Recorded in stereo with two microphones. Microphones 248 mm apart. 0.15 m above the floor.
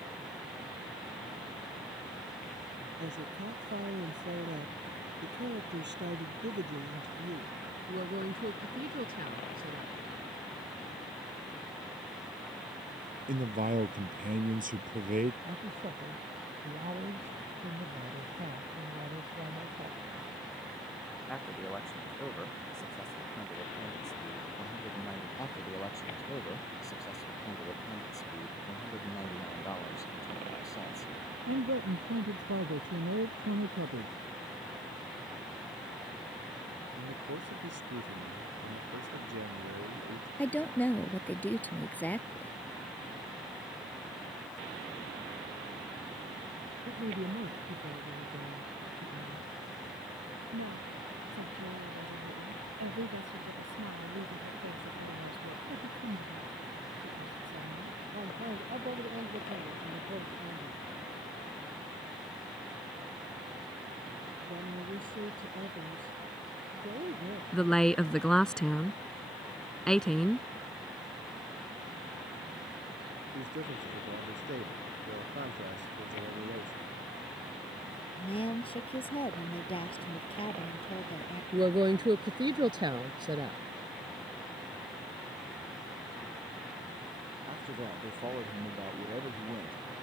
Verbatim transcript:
As it caught fire and flared up, the characters started vividly into view. We are going to a cathedral town, Sir. In the vile companions who pervade. After supper, the hours in the battle passed in rather formal talk. After the election was over, the successful candidate earned its speed one hundred ninety. After the election was over, the successful candidate earned its speed one hundred ninety-nine dollars and twenty-five cents. Jim Burton pointed farther to an old corner cupboard. In the course of his scrutiny, on the first of January, I don't know what they do to me exactly. It may be a month before I go to No, said Julia resolutely, and Rufus with a smile leaving her face at Mary's work. What had come to that? I'll find up over the end of the table from the first angle. Then I will say to others, very good. The Lay of the Glass Town, eighteen. These differences are rather stable. They're a contrast with their relation. The man shook his head when they dashed into the cabin and told their aunt. You are going to a cathedral town, said I. After that, they followed him about wherever he went,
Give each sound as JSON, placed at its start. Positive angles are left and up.
{"t": 3.0, "sound": "a woman speaking", "side_deg": -45}
{"t": 7.9, "sound": "a woman speaking", "side_deg": -35}
{"t": 13.3, "sound": "a man speaking", "side_deg": -35}
{"t": 15.4, "sound": "a man speaking", "side_deg": -25}
{"t": 21.3, "sound": "a man speaking", "side_deg": 5}
{"t": 25.4, "sound": "a man speaking", "side_deg": 15}
{"t": 31.5, "sound": "a man speaking", "side_deg": -70}
{"t": 37.0, "sound": "a man speaking", "side_deg": -80}
{"t": 40.4, "sound": "a woman speaking", "side_deg": 5}
{"t": 46.9, "sound": "a woman speaking", "side_deg": -45}
{"t": 50.5, "sound": "a woman speaking", "side_deg": -75}
{"t": 55.7, "sound": "a woman speaking", "side_deg": -50}
{"t": 58.1, "sound": "a man speaking", "side_deg": -30}
{"t": 64.4, "sound": "a woman speaking", "side_deg": -35}
{"t": 67.5, "sound": "a woman speaking", "side_deg": 5}
{"t": 73.3, "sound": "a man speaking", "side_deg": -45}
{"t": 78.2, "sound": "a woman speaking", "side_deg": 20}
{"t": 81.5, "sound": "a woman speaking", "side_deg": -20}
{"t": 87.5, "sound": "a man speaking", "side_deg": -20}